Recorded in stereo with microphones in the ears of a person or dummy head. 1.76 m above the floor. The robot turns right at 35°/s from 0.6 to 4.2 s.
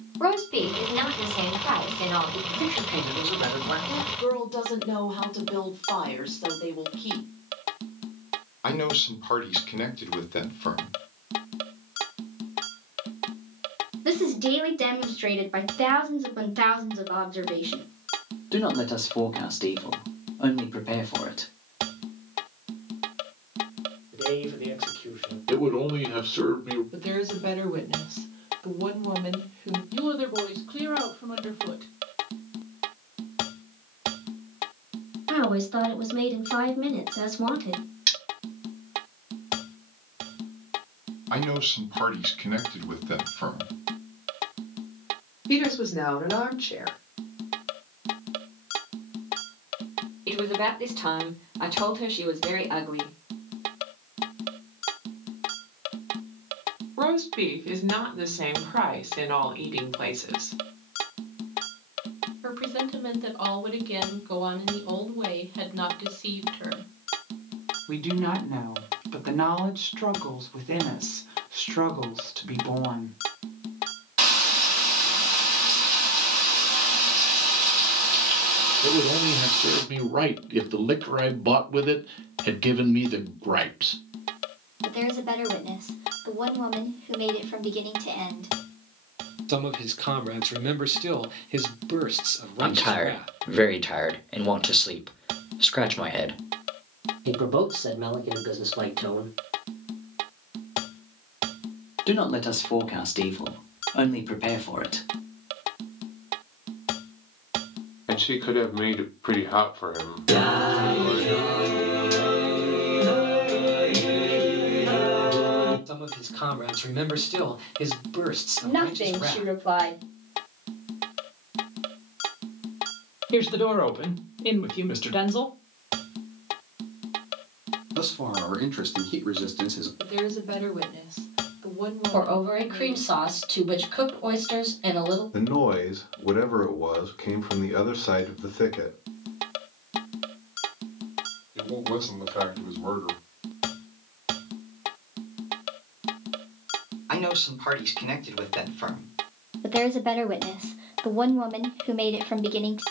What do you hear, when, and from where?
0.2 s a woman speaking: 165° left, 1.4 m; by 2.4 s 130° right, 1.4 m
2.5 s a man speaking: 120° right, 1.7 m; by 3.8 s 75° right, 1.7 m
3.9 s a woman speaking: 35° left (ahead or behind), 0.9 m; by 7.2 s 30° left (ahead or behind), 0.9 m
8.6 s a man speaking: 50° left (ahead or behind), 0.8 m
14.1 s a woman speaking: 50° right (ahead or behind), 0.9 m
18.5 s a man speaking: 20° left (ahead or behind), 0.7 m
24.1 s a man speaking: 50° right (ahead or behind), 1.4 m
25.5 s a man speaking: 10° right (ahead or behind), 0.6 m
26.9 s a woman speaking: 40° right (ahead or behind), 1.2 m
29.9 s a woman speaking: 25° right (ahead or behind), 0.8 m
35.3 s a woman speaking: 80° right, 1.4 m
38.1 s cutlery clinking: 55° right (ahead or behind), 1.9 m
41.3 s a man speaking: 60° right (ahead or behind), 1.8 m
45.5 s a woman speaking: 20° left (ahead or behind), 0.7 m
50.3 s a woman speaking: 20° right (ahead or behind), 1.0 m
57.0 s a woman speaking: 55° right (ahead or behind), 1.0 m
62.4 s a woman speaking: 65° right (ahead or behind), 1.3 m
67.9 s a woman speaking: 75° right (ahead or behind), 1.3 m
74.2 s frying: 45° right (ahead or behind), 2 m
78.8 s a man speaking: 45° right (ahead or behind), 0.8 m
84.8 s a woman speaking: 65° right (ahead or behind), 1.2 m
89.5 s a man speaking: 40° right (ahead or behind), 0.6 m
92.6 s a man speaking: 5° left (ahead or behind), 0.6 m
97.2 s a man speaking: 70° right (ahead or behind), 0.7 m
102.1 s a man speaking: 45° left (ahead or behind), 0.6 m
108.1 s a man speaking: 25° left (ahead or behind), 0.5 m
110.3 s singing: 45° right (ahead or behind), 0.9 m
115.9 s a man speaking: 60° right (ahead or behind), 1.7 m
118.6 s a woman speaking: 40° right (ahead or behind), 1.4 m
123.3 s a woman speaking: 30° left (ahead or behind), 0.9 m
128.0 s a man speaking: 50° right (ahead or behind), 0.6 m
130.0 s a woman speaking: 55° right (ahead or behind), 1.5 m
132.1 s a woman speaking: 35° right (ahead or behind), 1.5 m
135.3 s a man speaking: 80° left, 0.7 m
141.6 s a man speaking: 20° right (ahead or behind), 1.5 m
147.1 s a man speaking: 60° right (ahead or behind), 1.6 m
149.6 s a woman speaking: 10° right (ahead or behind), 0.5 m